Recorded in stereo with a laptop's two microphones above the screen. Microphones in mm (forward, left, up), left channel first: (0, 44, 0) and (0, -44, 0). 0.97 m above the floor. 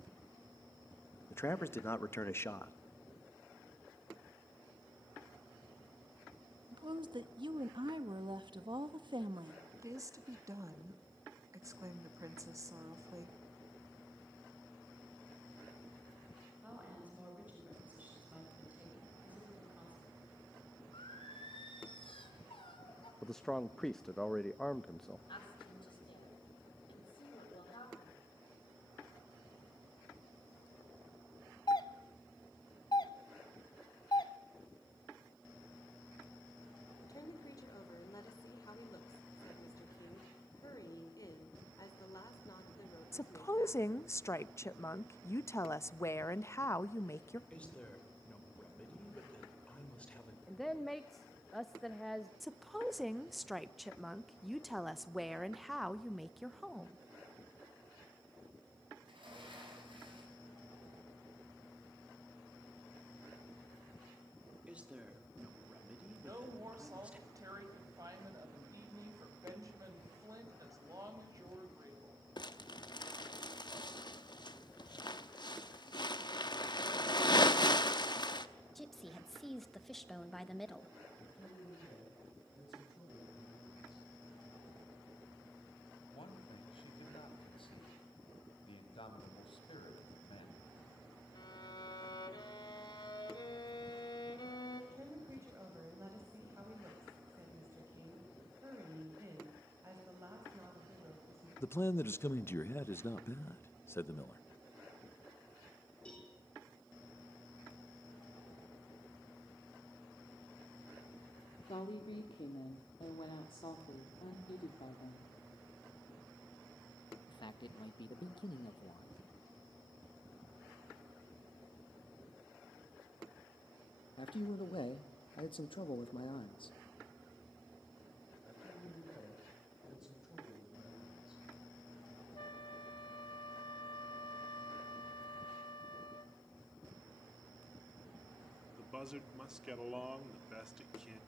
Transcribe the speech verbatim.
The trappers did not return a shot. Suppose that you and I were left of all the family. It is to be done, exclaimed the princess sorrowfully. But the strong priest had already armed himself. Supposing, Striped Chipmunk, you tell us where and how you make your... Is there no remedy that I must have it? And then makes us that has... Supposing, Striped Chipmunk, you tell us where and how you make your home. Is there no remedy? No more solitary confinement of an evening for Benjamin Flint as long as you're agreeable. Gypsy had seized the fishbone by the middle. One thing she could not conceive, the indomitable spirit of men. Turn the creature over and let us see how he looks, said Mister King, hurrying in as the last knot of the rope was... The plan that is coming to your head is not bad, said the miller. Golly Reed came in and went out softly, unheeded by them. In fact, it might be the beginning of one. After you went away, I had some trouble with my eyes. After you went away, I had some trouble with my eyes. The buzzard must get along the best it can.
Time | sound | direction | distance
1.3 | a man speaking | 30° left (ahead or behind) | 1.3 m
6.7 | a woman speaking | 60° right (ahead or behind) | 1.6 m
9.8 | a woman speaking | 35° right (ahead or behind) | 1.3 m
16.6 | a woman speaking | 15° right (ahead or behind) | 6.5 m
20.9 | singing | 85° left | 5 m
23.2 | a man speaking | 5° left (ahead or behind) | 0.7 m
25.3 | a woman speaking | 65° left (ahead or behind) | 7 m
31.7 | a doorbell | 50° left (ahead or behind) | 1.3 m
37.1 | a woman speaking | 45° left (ahead or behind) | 4 m
43.1 | a woman speaking | 30° left (ahead or behind) | 0.9 m
47.5 | a woman speaking | 15° left (ahead or behind) | 3 m
50.5 | a woman speaking | centre (ahead or behind) | 0.9 m
52.4 | a woman speaking | centre (ahead or behind) | 0.8 m
59.0 | a sliding door | 70° right (ahead or behind) | 9 m
64.7 | a woman speaking | 15° right (ahead or behind) | 2.5 m
66.2 | a woman speaking | 40° right (ahead or behind) | 6 m
72.4 | crumpling | 55° left (ahead or behind) | 1.1 m
78.8 | a woman speaking | 5° left (ahead or behind) | 1.4 m
81.2 | a man speaking | 5° right (ahead or behind) | 10 m
86.1 | a man speaking | 80° left | 5 m
91.3 | a violin | 55° left (ahead or behind) | 3 m
94.9 | a woman speaking | 30° right (ahead or behind) | 5 m
101.6 | a man speaking | 25° left (ahead or behind) | 0.9 m
106.0 | a cowbell | 10° left (ahead or behind) | 10 m
111.7 | a woman speaking | 75° left (ahead or behind) | 2 m
117.3 | a man speaking | 60° left (ahead or behind) | 1.4 m
124.2 | a man speaking | 75° left (ahead or behind) | 1.1 m
128.4 | a man speaking | 10° right (ahead or behind) | 5.5 m
132.3 | a flute | 65° left (ahead or behind) | 0.8 m
138.8 | a man speaking | 10° right (ahead or behind) | 2 m